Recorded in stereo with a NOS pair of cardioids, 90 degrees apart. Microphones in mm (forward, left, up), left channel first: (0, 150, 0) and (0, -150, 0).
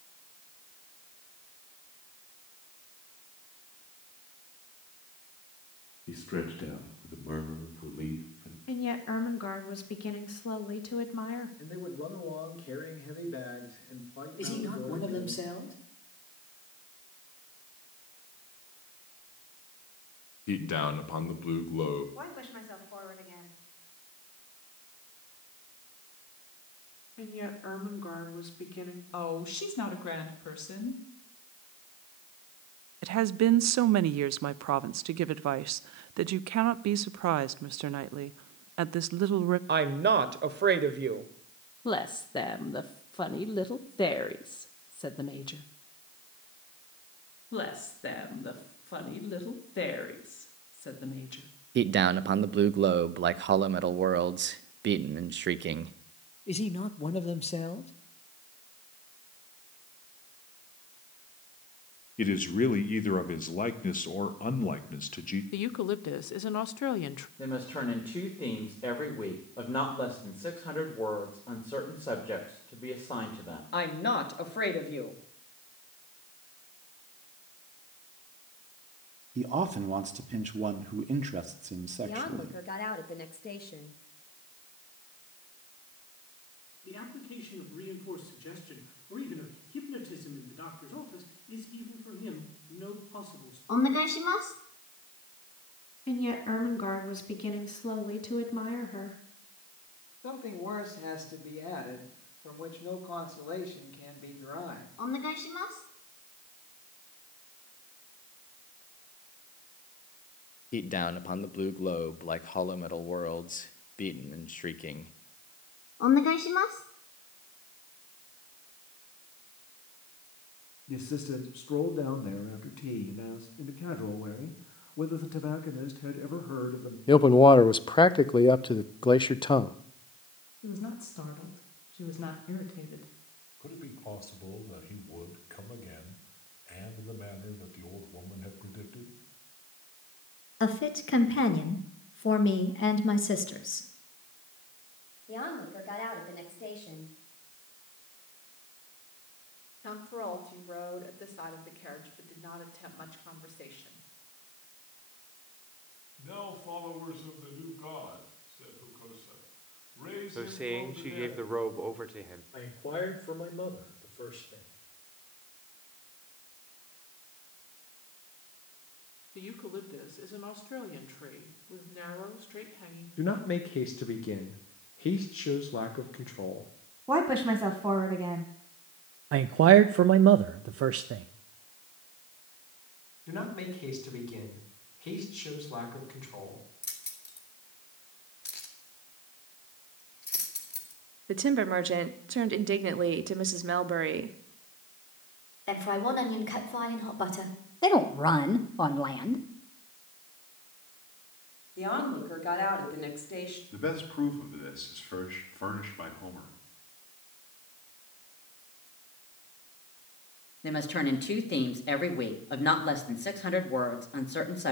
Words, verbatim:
He stretched out with a murmur of relief. And, and yet Ermengarde was beginning slowly to admire. And they would run along carrying heavy bags and fight. Is he not one of themselves? Beat down upon the blue globe. Why push myself forward again? And yet Ermengarde was beginning. Oh, she's not a grand person. It has been so many years my province to give advice that you cannot be surprised, Mister Knightley, at this little rip. I'm not afraid of you. Bless them, the funny little fairies, said the Major. Bless them, the funny little fairies, said the Major. Beat down upon the blue globe like hollow metal worlds, beaten and shrieking. Is he not one of themselves? It is really either of his likeness or unlikeness to G. The eucalyptus is an Australian tree. They must turn in two themes every week of not less than six hundred words on certain subjects to be assigned to them. I'm not afraid of you. He often wants to pinch one who interests him sexually. The onlooker got out at the next station. The application of reinforced suggestion, or even of hypnotism in the doctor's office, is even for him no possible. Onegaishimasu? And yet Ermengarde was beginning slowly to admire her. Something worse has to be added, from which no consolation can be derived. Onegaishimasu? Beat down upon the blue globe like hollow metal worlds, beaten and shrieking. Onegaishimasu? The assistant strolled down there after tea and asked, in a casual way, whether the tobacconist had ever heard of the... The open water was practically up to the glacier tongue. She was not startled. She was not irritated. Could it be possible that he would come again, and in the manner that the old woman had predicted? A fit companion for me and my sisters. The onlooker got out at the next station. Count Ferralti rode at the side of the carriage, but did not attempt much conversation. Now, followers of the new god, said Hokosa, raise so saying, she gave the robe over to him. I inquired for my mother the first thing. The eucalyptus is an Australian tree with narrow, straight hanging. Do not make haste to begin. Haste shows lack of control. Why push myself forward again? I inquired for my mother the first thing. Do not make haste to begin. Haste shows lack of control. The timber merchant turned indignantly to Missus Melbury. Then fry one onion cut fine in hot butter. They don't run on land. The onlooker got out at the next station. The best proof of this is furnished by Homer. They must turn in two themes every week of not less than six hundred words on certain subjects.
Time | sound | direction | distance
6.1 | a man speaking | 50° left | 1.8 m
8.7 | a woman speaking | 50° left | 1.9 m
11.6 | a man speaking | 45° left | 2.5 m
14.4 | a man speaking | 40° left | 3.5 m
20.5 | a man speaking | 70° left | 1.3 m
22.1 | a woman speaking | 65° left | 4.5 m
27.2 | a woman speaking | 50° left | 3.5 m
29.1 | a woman speaking | 60° left | 2.5 m
33.0 | a woman speaking | 60° right | 0.5 m
39.7 | a woman speaking | 35° right | 1.1 m
41.9 | a woman speaking | 15° left | 0.7 m
47.5 | a woman speaking | 35° left | 2 m
51.8 | a man speaking | 35° right | 0.5 m
56.5 | a man speaking | 20° left | 0.7 m
62.2 | a man speaking | 25° left | 1.1 m
65.5 | a woman speaking | 65° left | 0.7 m
67.4 | a woman speaking | 15° left | 1.9 m
73.7 | a woman speaking | 30° left | 1.8 m
79.3 | a man speaking | 25° right | 0.9 m
82.0 | a woman speaking | 30° left | 1.4 m
86.8 | a man speaking | 45° left | 4 m
93.7 | a woman speaking | 50° left | 2.5 m
96.1 | a woman speaking | 25° left | 3 m
100.2 | a man speaking | 70° left | 3 m
105.0 | a woman speaking | 55° left | 2.5 m
110.7 | a man speaking | 25° left | 0.7 m
116.0 | a woman speaking | 45° left | 0.6 m
120.9 | a man speaking | 65° left | 1.4 m
127.1 | a man speaking | 15° left | 0.5 m
130.6 | a woman speaking | 60° left | 1.9 m
133.6 | a man speaking | 30° left | 3 m
140.6 | a woman speaking | 40° left | 1.5 m
145.3 | a woman speaking | 30° left | 3.5 m
149.8 | a woman speaking | 35° left | 3.5 m
156.2 | a man speaking | 65° left | 4.5 m
160.3 | a man speaking | 5° right | 1.3 m
162.5 | a man speaking | 45° left | 3.5 m
169.3 | a woman speaking | 60° left | 3.5 m
173.2 | a man speaking | 45° left | 1.1 m
177.1 | a woman speaking | 10° right | 1.5 m
179.3 | a man speaking | 50° right | 0.5 m
183.3 | a man speaking | 65° left | 4.5 m
186.8 | keys jangling | 35° left | 2.5 m
191.3 | a woman speaking | 40° right | 0.9 m
195.7 | a woman speaking | 35° left | 3.5 m
197.8 | a woman speaking | 15° left | 1.3 m
201.8 | a woman speaking | 35° left | 4 m
203.7 | a man speaking | 45° left | 3 m
210.6 | a woman speaking | 35° left | 1.9 m